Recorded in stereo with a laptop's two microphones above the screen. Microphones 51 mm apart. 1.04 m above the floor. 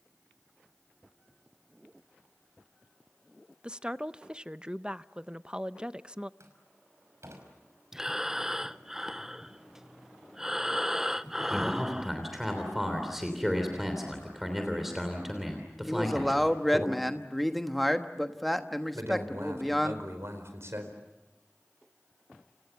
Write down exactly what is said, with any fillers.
The startled Fisher drew back with an apologetic smile. People oftentimes travel far to see curious plants like the carnivorous starling toenail. The he was a loud red man, breathing hard, but fat and respectable beyond... The ugly one and said,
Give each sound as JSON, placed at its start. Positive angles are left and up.
{"t": 3.6, "sound": "a woman speaking", "side_deg": -20, "distance_m": 0.7}
{"t": 6.4, "sound": "a door slam", "side_deg": -80, "distance_m": 5.0}
{"t": 7.9, "sound": "breathing", "side_deg": -10, "distance_m": 0.5}
{"t": 11.5, "sound": "a man speaking", "side_deg": -5, "distance_m": 3.0}
{"t": 15.9, "sound": "a man speaking", "side_deg": 0, "distance_m": 1.1}
{"t": 18.9, "sound": "a man speaking", "side_deg": -70, "distance_m": 4.5}